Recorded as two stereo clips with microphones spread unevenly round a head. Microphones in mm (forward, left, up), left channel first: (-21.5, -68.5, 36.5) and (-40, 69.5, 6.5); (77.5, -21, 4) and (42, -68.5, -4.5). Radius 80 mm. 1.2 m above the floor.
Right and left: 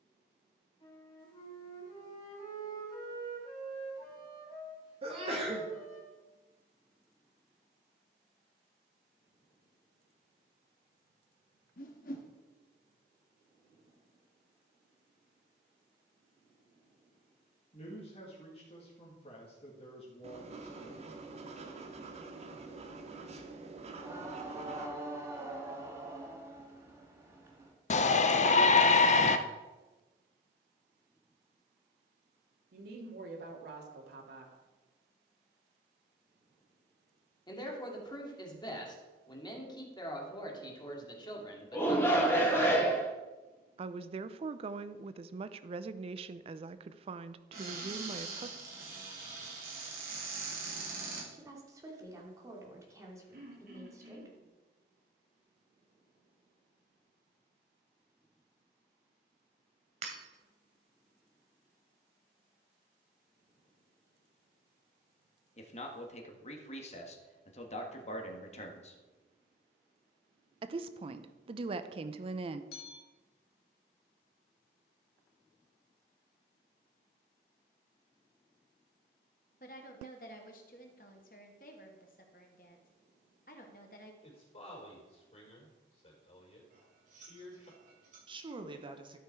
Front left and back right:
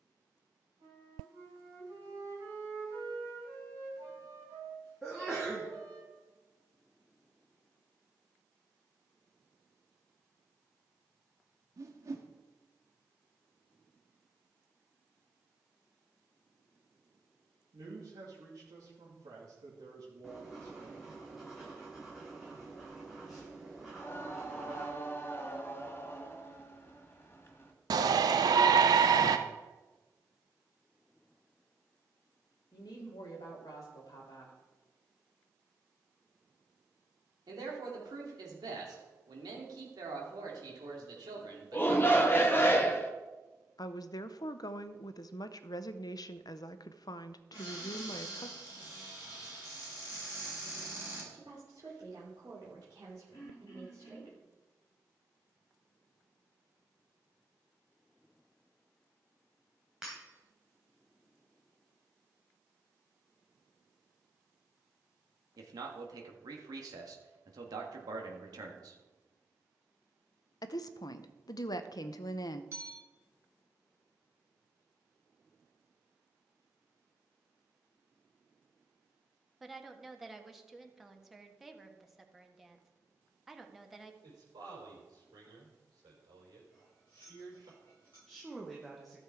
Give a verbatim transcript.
News has reached us from France that there is war. You needn't worry about Roscoe, Papa. And therefore the proof is best when men keep their authority towards the children, but I was therefore going with as much resignation as I could find to resume my accustomed. He passed swiftly down the corridor to Karen's room and made straight. If not, we'll take a brief recess until Doctor Barden returns. At this point, the duet came to an end. But I don't know that I wish to influence her in favor of the supper and dance. I don't know that I... It's folly, Springer, said Elliot. Sheer... Surely that is a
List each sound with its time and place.
0.8 s a flute: 140° right, 4 m
5.0 s a sneeze: 145° left, 2 m
11.8 s a whoosh: 100° right, 1.3 m
17.7 s a man speaking: 130° right, 2.5 m
20.2 s writing: 145° left, 1.7 m
23.9 s singing: 20° left, 1.7 m
27.9 s a shout: 125° right, 0.5 m
32.7 s a woman speaking: 85° left, 2 m
37.5 s a man speaking: 145° right, 2.5 m
41.7 s a shout: straight ahead, 1.0 m
43.8 s a woman speaking: 55° left, 0.5 m
47.5 s a cupboard door: 115° left, 4.5 m
51.3 s a woman speaking: 165° left, 2.5 m
53.3 s throat clearing: 90° left, 3.5 m
60.0 s breaking glass: 145° left, 2 m
65.6 s a man speaking: 125° right, 1.6 m
70.6 s a woman speaking: 50° left, 0.7 m
72.7 s a bell: 80° right, 1.9 m
79.6 s a woman speaking: 40° right, 1.6 m
84.2 s a man speaking: 130° right, 4.5 m
86.7 s cutlery clinking: 130° left, 5.5 m
88.3 s a woman speaking: 145° left, 1.1 m